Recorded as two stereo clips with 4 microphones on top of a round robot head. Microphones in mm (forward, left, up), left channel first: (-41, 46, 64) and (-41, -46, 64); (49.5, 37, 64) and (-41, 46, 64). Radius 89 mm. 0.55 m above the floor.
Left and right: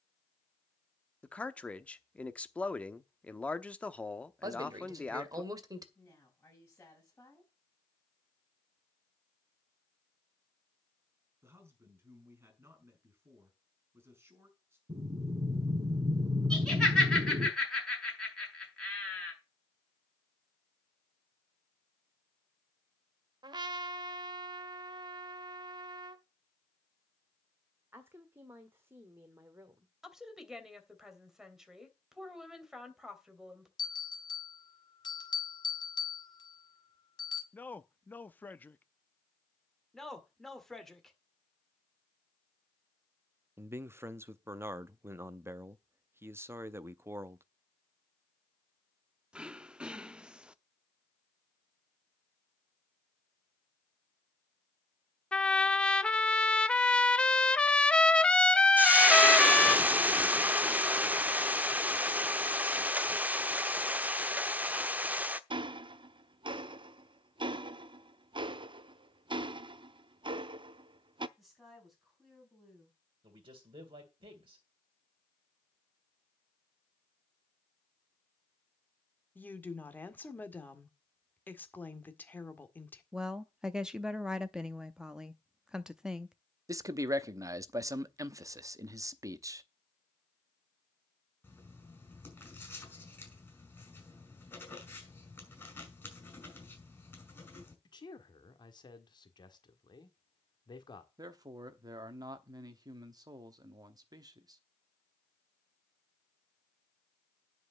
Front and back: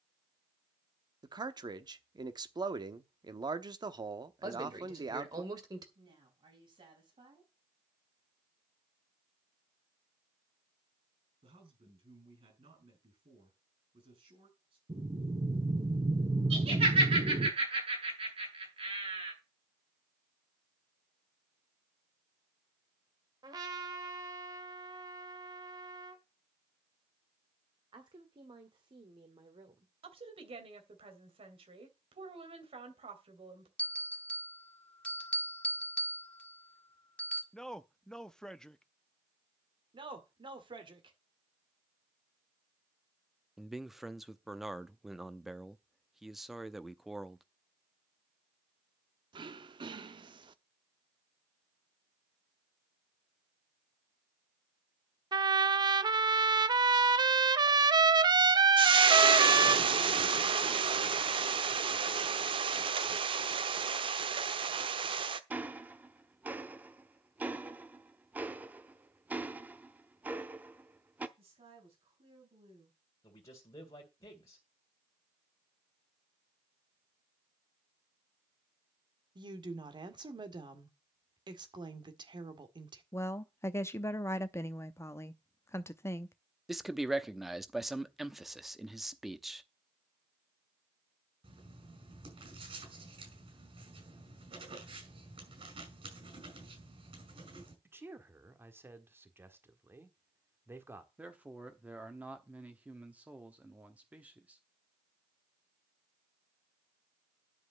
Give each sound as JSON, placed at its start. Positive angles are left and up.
{"t": 1.2, "sound": "a man speaking", "azimuth_deg": 160, "distance_m": 1.0}
{"t": 4.4, "sound": "a man speaking", "azimuth_deg": -140, "distance_m": 2.0}
{"t": 6.0, "sound": "a woman speaking", "azimuth_deg": 160, "distance_m": 5.0}
{"t": 11.4, "sound": "a man speaking", "azimuth_deg": -155, "distance_m": 5.5}
{"t": 14.9, "sound": "breathing", "azimuth_deg": -140, "distance_m": 1.3}
{"t": 16.5, "sound": "laughter", "azimuth_deg": 175, "distance_m": 8.0}
{"t": 23.4, "sound": "a trumpet", "azimuth_deg": -130, "distance_m": 0.9}
{"t": 27.9, "sound": "a woman speaking", "azimuth_deg": -155, "distance_m": 1.5}
{"t": 30.0, "sound": "a woman speaking", "azimuth_deg": -175, "distance_m": 2.5}
{"t": 33.8, "sound": "a bell", "azimuth_deg": 65, "distance_m": 2.0}
{"t": 37.5, "sound": "a man speaking", "azimuth_deg": 65, "distance_m": 0.6}
{"t": 39.9, "sound": "a man speaking", "azimuth_deg": 175, "distance_m": 2.5}
{"t": 43.6, "sound": "a man speaking", "azimuth_deg": -100, "distance_m": 0.6}
{"t": 49.3, "sound": "throat clearing", "azimuth_deg": -170, "distance_m": 0.7}
{"t": 55.3, "sound": "a trumpet", "azimuth_deg": 165, "distance_m": 0.7}
{"t": 58.8, "sound": "frying", "azimuth_deg": -165, "distance_m": 0.9}
{"t": 65.5, "sound": "ticking", "azimuth_deg": -115, "distance_m": 0.7}
{"t": 71.4, "sound": "a woman speaking", "azimuth_deg": 180, "distance_m": 4.0}
{"t": 73.2, "sound": "a man speaking", "azimuth_deg": -60, "distance_m": 2.0}
{"t": 79.3, "sound": "a woman speaking", "azimuth_deg": 155, "distance_m": 1.9}
{"t": 83.1, "sound": "a woman speaking", "azimuth_deg": -15, "distance_m": 0.7}
{"t": 86.7, "sound": "a man speaking", "azimuth_deg": -100, "distance_m": 0.9}
{"t": 91.4, "sound": "writing", "azimuth_deg": 155, "distance_m": 5.5}
{"t": 97.8, "sound": "a man speaking", "azimuth_deg": 115, "distance_m": 1.7}
{"t": 101.2, "sound": "a man speaking", "azimuth_deg": -115, "distance_m": 1.1}